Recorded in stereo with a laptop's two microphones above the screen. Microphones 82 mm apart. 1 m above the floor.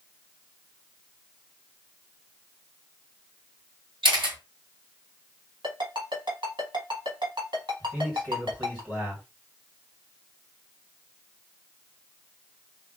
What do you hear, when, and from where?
4.0 s a camera shutter: 75° right (ahead or behind), 1.1 m
5.6 s a ringtone: 75° right (ahead or behind), 1.3 m
7.8 s a man speaking: 15° right (ahead or behind), 2.5 m